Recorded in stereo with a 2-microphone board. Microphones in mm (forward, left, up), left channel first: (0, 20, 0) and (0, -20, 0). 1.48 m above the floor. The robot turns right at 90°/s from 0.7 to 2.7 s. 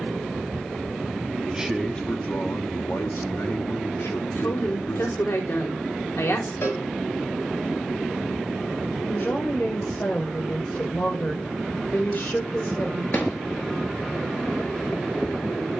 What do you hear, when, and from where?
1.5 s a man speaking: 25° right, 3 m; by 5.3 s 85° left, 3 m
4.4 s a woman speaking: 75° left (ahead or behind), 4 m
6.6 s a cowbell: 75° left (ahead or behind), 6 m
9.1 s a woman speaking: 50° left (ahead or behind), 5.5 m
13.1 s a drawer: 40° left (ahead or behind), 9 m